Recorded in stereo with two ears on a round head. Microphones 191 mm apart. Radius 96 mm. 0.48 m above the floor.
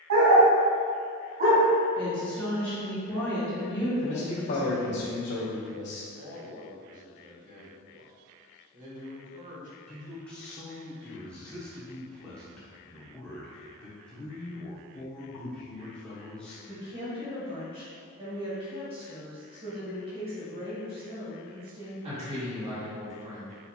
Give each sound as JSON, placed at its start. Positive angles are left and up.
{"t": 0.1, "sound": "a dog barking", "side_deg": -80, "distance_m": 1.1}
{"t": 2.0, "sound": "a woman speaking", "side_deg": 5, "distance_m": 1.0}
{"t": 4.0, "sound": "a man speaking", "side_deg": 55, "distance_m": 1.6}
{"t": 6.2, "sound": "a man speaking", "side_deg": -40, "distance_m": 1.2}
{"t": 9.9, "sound": "a man speaking", "side_deg": 5, "distance_m": 0.7}
{"t": 16.7, "sound": "a woman speaking", "side_deg": -30, "distance_m": 1.8}
{"t": 22.0, "sound": "a man speaking", "side_deg": -30, "distance_m": 1.7}